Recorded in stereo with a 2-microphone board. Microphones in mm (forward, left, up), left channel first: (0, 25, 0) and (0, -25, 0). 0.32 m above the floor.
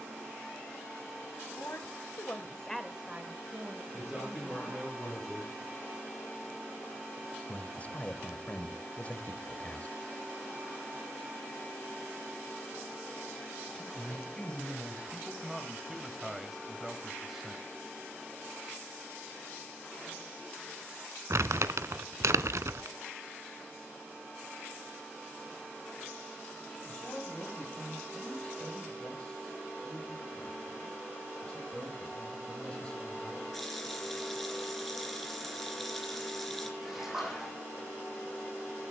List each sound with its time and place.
1.6 s a woman speaking: 55° left (ahead or behind), 2 m; by 4.9 s 55° right (ahead or behind), 3.5 m
3.9 s a man speaking: 5° right (ahead or behind), 6 m
7.5 s a man speaking: 30° left (ahead or behind), 1.2 m
13.6 s a man speaking: 15° left (ahead or behind), 1.9 m
15.1 s a man speaking: 5° right (ahead or behind), 1.7 m
21.3 s crumpling: 80° right, 0.6 m
26.9 s a man speaking: 15° left (ahead or behind), 9.5 m
33.5 s a running tap: 5° left (ahead or behind), 3 m
36.8 s a splash: 5° right (ahead or behind), 5.5 m